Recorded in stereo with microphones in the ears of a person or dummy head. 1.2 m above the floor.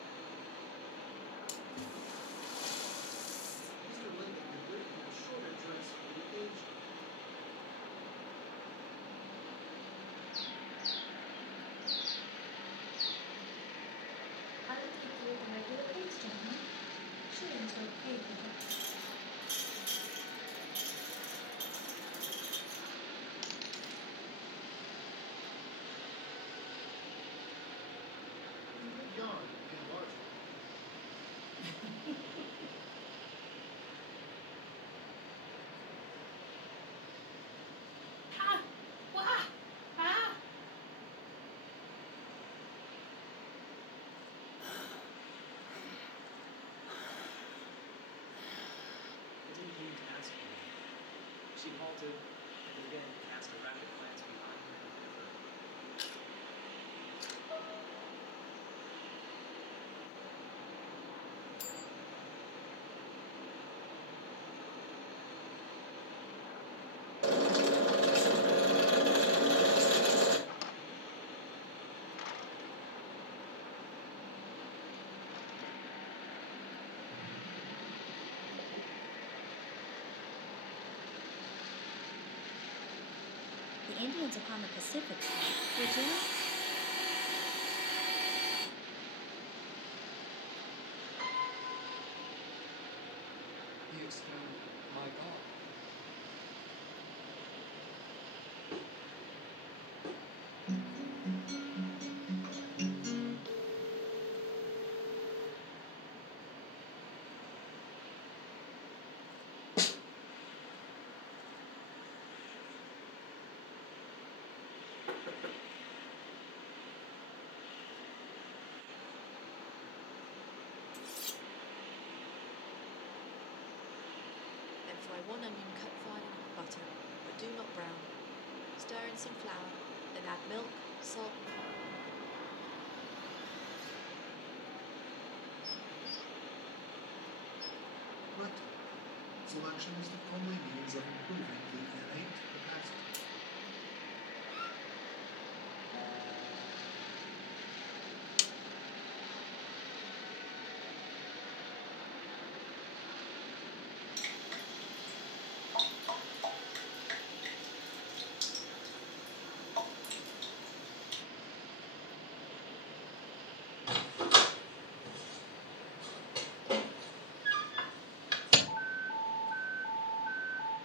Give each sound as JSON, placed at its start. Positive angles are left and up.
{"t": 1.5, "sound": "a splash", "side_deg": 25, "distance_m": 1.4}
{"t": 3.9, "sound": "a man speaking", "side_deg": -75, "distance_m": 2.5}
{"t": 10.3, "sound": "a bird", "side_deg": -30, "distance_m": 1.3}
{"t": 14.7, "sound": "a woman speaking", "side_deg": -25, "distance_m": 3.5}
{"t": 18.6, "sound": "a clink", "side_deg": -75, "distance_m": 1.7}
{"t": 23.4, "sound": "a dropped coin", "side_deg": -25, "distance_m": 1.9}
{"t": 28.7, "sound": "a man speaking", "side_deg": -55, "distance_m": 4.5}
{"t": 31.6, "sound": "a giggle", "side_deg": -60, "distance_m": 5.0}
{"t": 38.3, "sound": "a scream", "side_deg": -55, "distance_m": 1.5}
{"t": 44.6, "sound": "a gasp", "side_deg": 10, "distance_m": 0.5}
{"t": 49.5, "sound": "a man speaking", "side_deg": -70, "distance_m": 2.5}
{"t": 56.0, "sound": "chewing", "side_deg": 65, "distance_m": 1.1}
{"t": 57.5, "sound": "a piano", "side_deg": -30, "distance_m": 4.5}
{"t": 61.6, "sound": "a bell", "side_deg": 55, "distance_m": 0.7}
{"t": 67.2, "sound": "a drill", "side_deg": -70, "distance_m": 1.3}
{"t": 70.5, "sound": "a drawer", "side_deg": 55, "distance_m": 0.5}
{"t": 77.1, "sound": "a splash", "side_deg": -80, "distance_m": 0.5}
{"t": 83.9, "sound": "a woman speaking", "side_deg": -15, "distance_m": 0.7}
{"t": 85.2, "sound": "a blender", "side_deg": -55, "distance_m": 3.5}
{"t": 91.2, "sound": "a piano", "side_deg": -55, "distance_m": 6.5}
{"t": 93.9, "sound": "a man speaking", "side_deg": -50, "distance_m": 1.2}
{"t": 98.7, "sound": "dishes clattering", "side_deg": -30, "distance_m": 3.0}
{"t": 100.7, "sound": "a guitar", "side_deg": -40, "distance_m": 5.0}
{"t": 103.5, "sound": "a phone ringing", "side_deg": -40, "distance_m": 3.0}
{"t": 109.8, "sound": "a snare drum", "side_deg": 15, "distance_m": 0.6}
{"t": 115.1, "sound": "knocking", "side_deg": -50, "distance_m": 1.6}
{"t": 120.9, "sound": "cutlery clinking", "side_deg": 0, "distance_m": 0.7}
{"t": 124.9, "sound": "a woman speaking", "side_deg": 0, "distance_m": 0.9}
{"t": 131.4, "sound": "a chime", "side_deg": -70, "distance_m": 1.5}
{"t": 135.6, "sound": "dishes clattering", "side_deg": -10, "distance_m": 0.9}
{"t": 138.4, "sound": "a man speaking", "side_deg": -80, "distance_m": 2.0}
{"t": 143.1, "sound": "scissors", "side_deg": -70, "distance_m": 2.0}
{"t": 144.5, "sound": "a squeak", "side_deg": -65, "distance_m": 3.5}
{"t": 145.9, "sound": "a guitar", "side_deg": 65, "distance_m": 1.0}
{"t": 148.4, "sound": "a snare drum", "side_deg": 50, "distance_m": 0.7}
{"t": 154.2, "sound": "dripping", "side_deg": -65, "distance_m": 4.0}
{"t": 163.9, "sound": "a dog barking", "side_deg": -30, "distance_m": 1.5}
{"t": 168.7, "sound": "an alarm", "side_deg": -40, "distance_m": 4.0}